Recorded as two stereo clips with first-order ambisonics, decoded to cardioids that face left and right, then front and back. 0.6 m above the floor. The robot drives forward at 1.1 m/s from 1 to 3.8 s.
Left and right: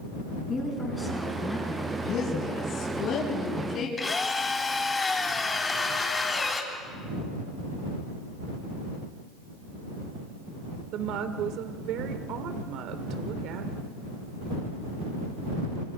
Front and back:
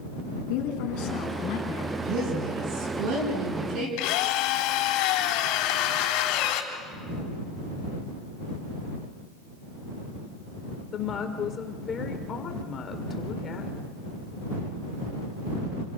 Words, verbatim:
Really for herself. Isn't it splendid? The mug was a very odd mug to look at.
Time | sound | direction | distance
0.5 | a woman speaking | 5° left | 6 m
2.0 | a woman speaking | 140° left | 7.5 m
4.0 | a drill | 15° left | 3 m
10.9 | a woman speaking | 60° right | 1.8 m